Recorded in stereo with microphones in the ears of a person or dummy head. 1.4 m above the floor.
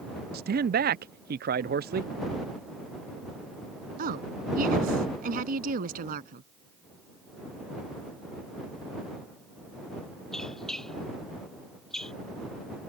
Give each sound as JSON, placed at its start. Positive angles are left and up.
{"t": 0.3, "sound": "a man speaking", "side_deg": -40}
{"t": 4.0, "sound": "a woman speaking", "side_deg": -60}
{"t": 10.3, "sound": "a squeak", "side_deg": 0}